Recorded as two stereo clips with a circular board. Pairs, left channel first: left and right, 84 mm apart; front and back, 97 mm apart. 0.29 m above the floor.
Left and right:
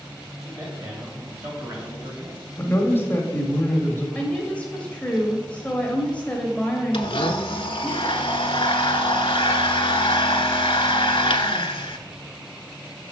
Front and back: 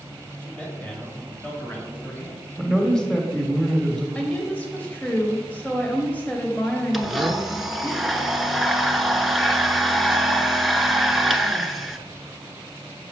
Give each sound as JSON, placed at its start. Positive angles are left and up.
{"t": 0.4, "sound": "a man speaking", "azimuth_deg": -70, "distance_m": 2.0}
{"t": 2.6, "sound": "a man speaking", "azimuth_deg": 70, "distance_m": 1.2}
{"t": 4.2, "sound": "a woman speaking", "azimuth_deg": 45, "distance_m": 0.9}
{"t": 6.9, "sound": "a blender", "azimuth_deg": 90, "distance_m": 0.7}